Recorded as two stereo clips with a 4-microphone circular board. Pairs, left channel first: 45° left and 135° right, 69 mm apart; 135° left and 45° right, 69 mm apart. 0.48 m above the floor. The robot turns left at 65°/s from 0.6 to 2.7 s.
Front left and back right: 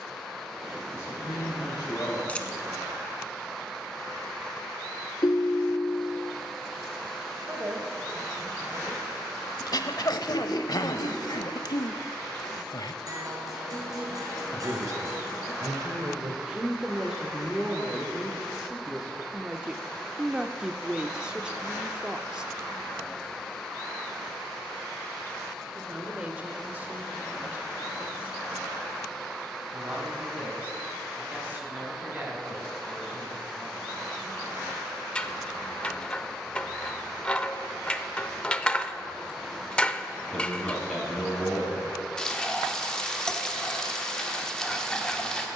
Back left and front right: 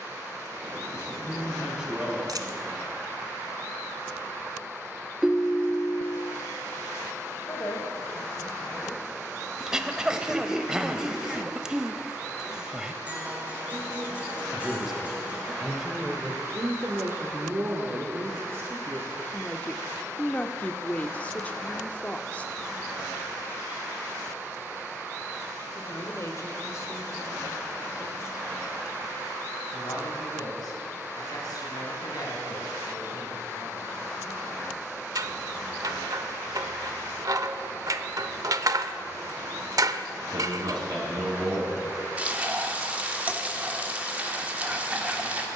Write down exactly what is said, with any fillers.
そうですか。Akhir-akhir in terms of normal in secret magic not give way such high fast. The combination is in all of your ways, I guess you never forget a place where you came from. Tell me about that no more.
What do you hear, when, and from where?
0.9 s a man speaking: 90° left, 4.5 m; by 2.2 s 10° left, 4.5 m
2.3 s a dropped coin: 25° right, 1.2 m; by 2.6 s 45° right, 1.2 m
5.2 s a ringtone: 40° left, 0.5 m
7.5 s a woman speaking: 175° left, 2.5 m
9.6 s throat clearing: 35° left, 0.8 m
13.1 s a guitar: 115° right, 3.5 m
14.5 s a man speaking: 125° right, 1.7 m
16.4 s a woman speaking: 60° right, 1.7 m
19.3 s a woman speaking: 170° left, 0.7 m
25.8 s a woman speaking: 165° left, 1.5 m
29.7 s a man speaking: 160° left, 4.5 m
35.1 s scissors: 30° right, 0.7 m
40.3 s a man speaking: 40° right, 4.5 m
42.2 s frying: 20° right, 1.3 m